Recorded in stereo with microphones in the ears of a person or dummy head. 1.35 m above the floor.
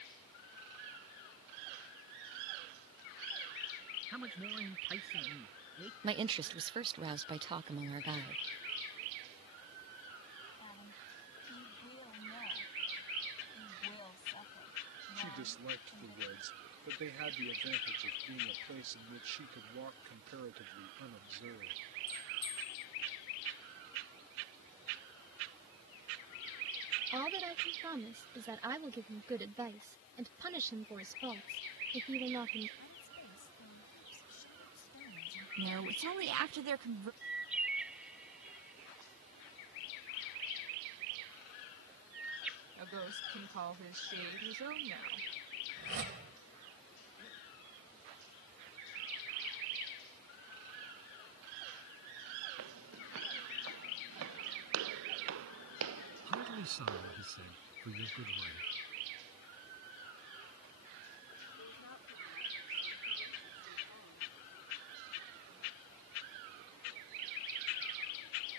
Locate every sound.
4.1 s a man speaking: 5° right (ahead or behind)
6.0 s a woman speaking: 30° right (ahead or behind)
10.6 s a woman speaking: 30° left (ahead or behind)
15.2 s a man speaking: 70° right (ahead or behind)
22.1 s a bell: 55° left (ahead or behind)
27.1 s a woman speaking: 20° right (ahead or behind)
32.8 s a woman speaking: 70° left (ahead or behind)
35.6 s a woman speaking: 80° right
37.2 s a bird: 5° right (ahead or behind)
42.8 s a woman speaking: 60° right (ahead or behind)
45.8 s a whoosh: 45° right (ahead or behind)
52.6 s footsteps: 75° right (ahead or behind); by 57.2 s 85° right
56.3 s a man speaking: 75° right (ahead or behind)
61.6 s a woman speaking: 85° left